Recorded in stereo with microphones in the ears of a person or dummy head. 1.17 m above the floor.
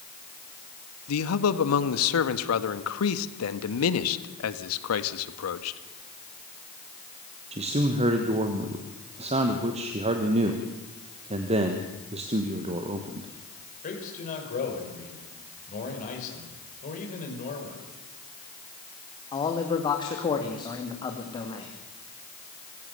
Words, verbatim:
The hubbub among the servants rather increased than diminished as this crisis approached. She soon heard a door move, the sound of which she hardly knew, and then the studio door opened. Grapes do not grow in Greenland, nor in Iceland, nor even in Norway. All LibriVox recordings are in the public domain.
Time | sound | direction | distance
1.1 | a man speaking | 80° left | 1.6 m
7.5 | a man speaking | 30° right (ahead or behind) | 1.3 m
13.8 | a man speaking | 45° left (ahead or behind) | 5.5 m
19.3 | a man speaking | 25° left (ahead or behind) | 2 m